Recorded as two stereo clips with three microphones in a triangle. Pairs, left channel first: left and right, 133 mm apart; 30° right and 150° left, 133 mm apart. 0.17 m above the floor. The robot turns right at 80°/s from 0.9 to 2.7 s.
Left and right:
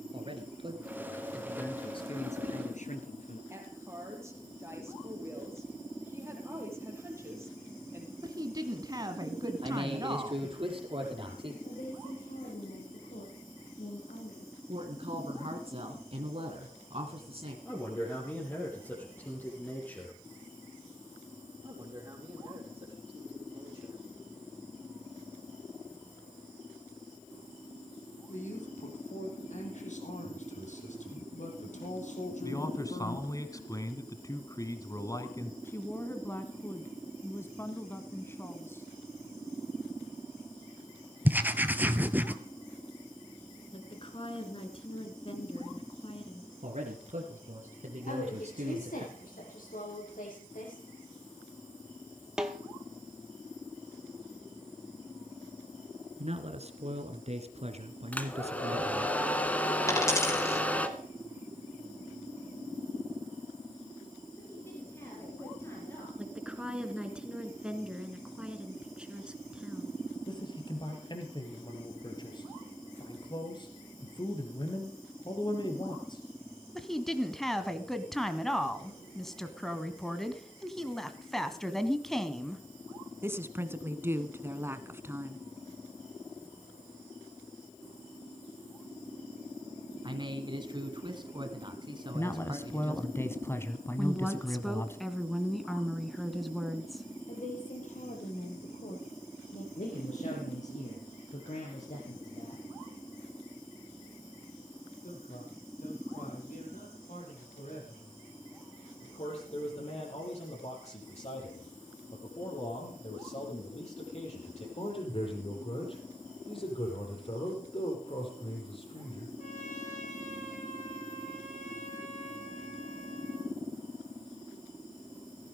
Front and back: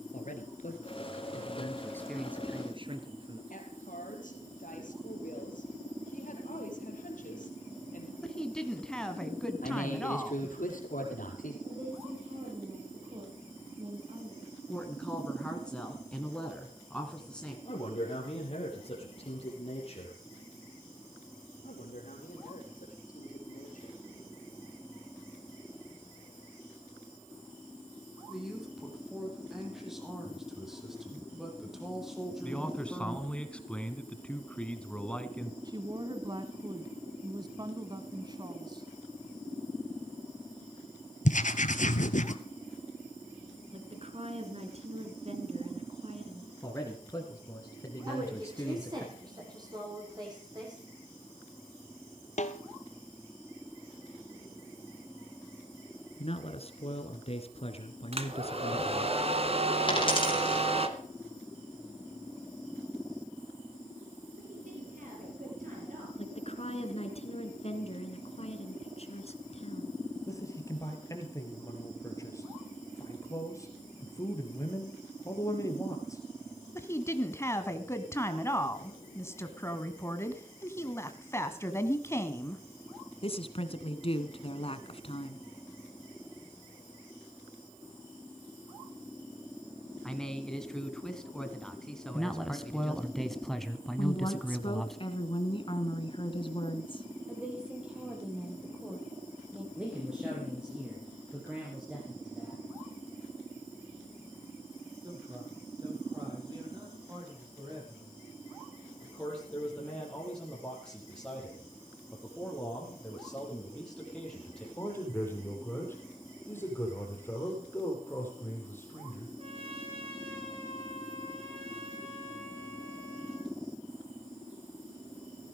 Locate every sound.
0.1 s a man speaking: 40° right, 2.5 m; by 3.4 s 100° left, 2.5 m
3.5 s a woman speaking: 20° right, 4 m
8.2 s a woman speaking: 110° right, 1.1 m
9.6 s a man speaking: 40° right, 4.5 m
11.7 s a woman speaking: 105° left, 7.5 m
14.7 s a woman speaking: 110° right, 2 m
17.6 s a man speaking: 15° left, 3.5 m
21.6 s a man speaking: 30° right, 5 m
28.3 s a man speaking: 60° left, 5 m
32.4 s a man speaking: 45° left, 1.3 m
35.6 s a woman speaking: 145° left, 1.1 m
41.2 s writing: 15° right, 1.0 m
43.7 s a woman speaking: 125° left, 2.5 m
46.6 s a man speaking: 95° right, 2.5 m
48.1 s a woman speaking: 90° left, 9.5 m
52.4 s a snare drum: 5° right, 1.4 m
56.2 s a man speaking: 65° right, 2 m
58.1 s a hair dryer: 165° left, 1.7 m
59.9 s a dropped coin: 20° left, 4.5 m
64.4 s a woman speaking: 160° left, 5 m
66.2 s a woman speaking: 10° right, 2.5 m
70.3 s a man speaking: 35° left, 3.5 m
76.8 s a woman speaking: 5° left, 1.1 m
83.2 s a woman speaking: 25° right, 1.4 m
90.0 s a man speaking: 115° right, 2 m
92.1 s a man speaking: 50° left, 1.0 m
94.0 s a woman speaking: straight ahead, 1.8 m
97.3 s a woman speaking: 65° left, 5.5 m
99.8 s a man speaking: 65° left, 4 m
105.0 s a man speaking: 95° left, 7 m
109.0 s a man speaking: 50° left, 5 m
114.8 s a man speaking: 45° left, 6.5 m
119.4 s a trumpet: 105° left, 5 m